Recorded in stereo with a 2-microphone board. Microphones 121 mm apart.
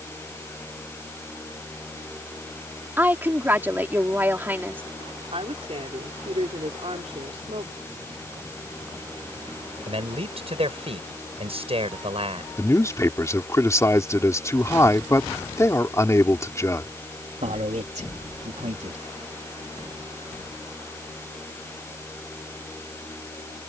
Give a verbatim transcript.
I congratulate your Royal Highness. I'm standing. Peter's in his armchair smoking. The men leaped to their feet and stared at the lad. The newspapers have criticized it as too high, but they are unable to judge. Follow it, he pointed.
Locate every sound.
3.0 s a woman speaking: 15° right (ahead or behind)
5.3 s a woman speaking: 55° right (ahead or behind)
9.9 s a man speaking: 55° right (ahead or behind)
12.6 s a man speaking: 25° left (ahead or behind)
17.4 s a man speaking: 70° right (ahead or behind)